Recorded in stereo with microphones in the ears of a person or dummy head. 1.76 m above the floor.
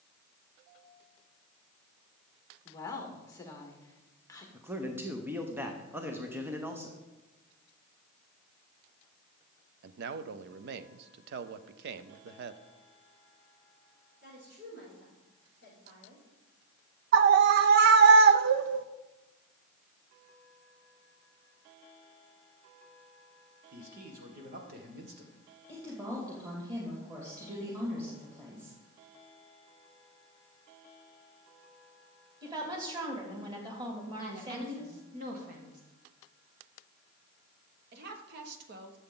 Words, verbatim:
McClernand, too, wheeled back. Others were driven in also. And now it only remains to tell what became of the head. "That is true, my son," said Files. These keys were given up to him instantly. It devolved upon him, of course, to do the honors of the place. He felt much stronger than when at the home of Martin Neither Sanderson. Enemies nor friends. At half past twelve,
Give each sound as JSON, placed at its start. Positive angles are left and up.
{"t": 2.6, "sound": "a woman speaking", "side_deg": 15, "distance_m": 1.8}
{"t": 4.5, "sound": "a man speaking", "side_deg": -10, "distance_m": 0.9}
{"t": 9.8, "sound": "a man speaking", "side_deg": -65, "distance_m": 0.7}
{"t": 14.2, "sound": "a woman speaking", "side_deg": -55, "distance_m": 5.0}
{"t": 17.1, "sound": "a scream", "side_deg": -60, "distance_m": 0.6}
{"t": 23.7, "sound": "a man speaking", "side_deg": -50, "distance_m": 1.6}
{"t": 25.7, "sound": "a woman speaking", "side_deg": -20, "distance_m": 2.5}
{"t": 32.4, "sound": "a woman speaking", "side_deg": -25, "distance_m": 2.5}
{"t": 34.2, "sound": "a woman speaking", "side_deg": -55, "distance_m": 1.4}
{"t": 37.9, "sound": "a woman speaking", "side_deg": -60, "distance_m": 1.4}